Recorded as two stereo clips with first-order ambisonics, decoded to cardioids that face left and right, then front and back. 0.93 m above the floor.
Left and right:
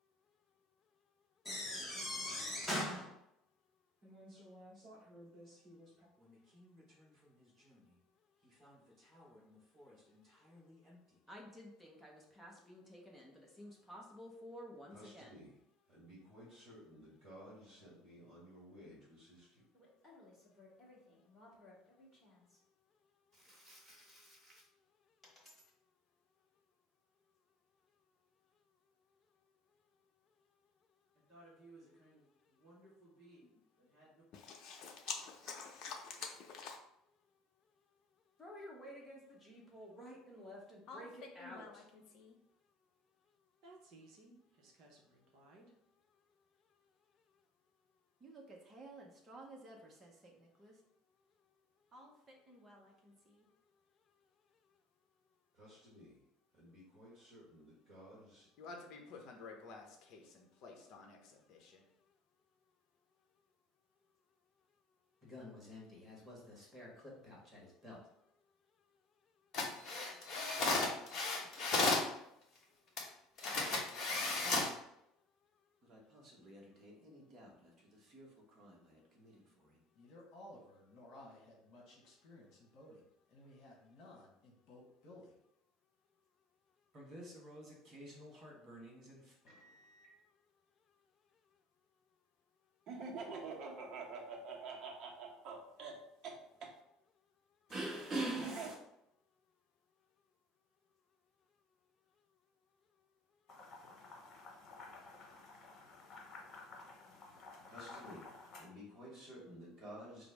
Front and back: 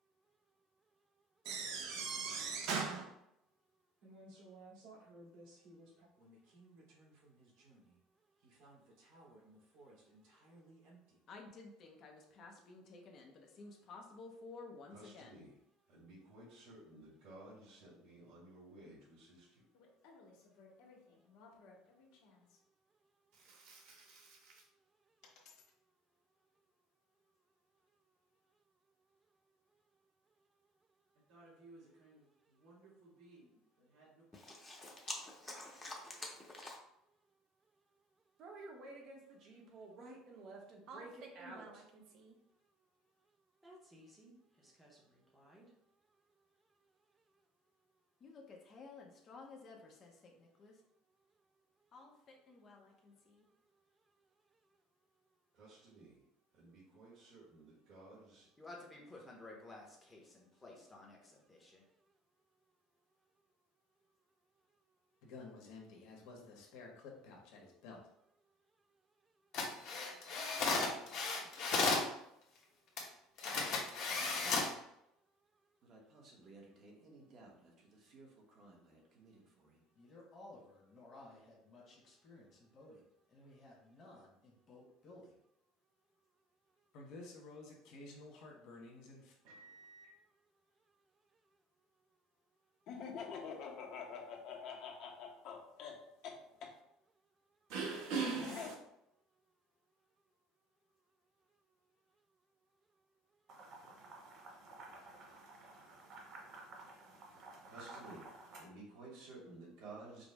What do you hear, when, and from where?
1.4 s a door slam: 175° left, 0.8 m
4.0 s a woman speaking: 160° right, 1.9 m
6.2 s a man speaking: 160° right, 2 m
11.3 s a woman speaking: straight ahead, 0.6 m
14.9 s a man speaking: 150° right, 1.9 m
19.7 s a woman speaking: 5° left, 1.6 m
23.3 s crumpling: 170° right, 1.2 m
25.2 s a dropped coin: 5° left, 1.1 m
31.1 s a woman speaking: 165° right, 2 m
34.3 s chewing: 75° left, 0.6 m
38.4 s a woman speaking: 175° left, 0.9 m
40.9 s a woman speaking: 135° left, 0.8 m
43.6 s a woman speaking: 95° right, 0.8 m
48.2 s a woman speaking: 35° right, 0.6 m
51.9 s a woman speaking: 40° right, 0.7 m
55.5 s a man speaking: 140° right, 1.3 m
58.6 s a man speaking: 75° left, 0.8 m
65.2 s a man speaking: 10° right, 1.3 m
69.5 s a drill: 35° left, 1.1 m
75.8 s a man speaking: 135° right, 1.0 m
80.0 s a man speaking: 60° left, 1.4 m
86.9 s a man speaking: 25° right, 1.2 m
89.5 s a microwave: 155° left, 1.1 m
92.9 s laughter: 40° right, 0.6 m
97.7 s throat clearing: 155° right, 0.8 m
103.5 s boiling: 145° left, 1.1 m
107.7 s a man speaking: 150° right, 2.5 m